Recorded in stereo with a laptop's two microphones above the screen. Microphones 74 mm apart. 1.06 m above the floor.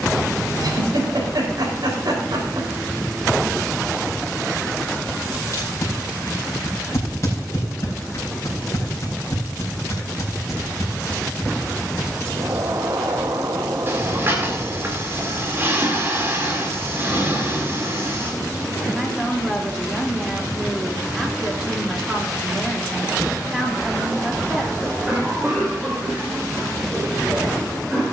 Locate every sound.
0.6 s a giggle: 65° right (ahead or behind), 4.5 m
5.5 s tape being pulled: 45° left (ahead or behind), 5.5 m
12.4 s an explosion: 70° right (ahead or behind), 1.5 m
13.9 s breathing: 35° right (ahead or behind), 3 m
18.9 s a woman speaking: 5° right (ahead or behind), 3.5 m
24.8 s a cough: 20° right (ahead or behind), 5.5 m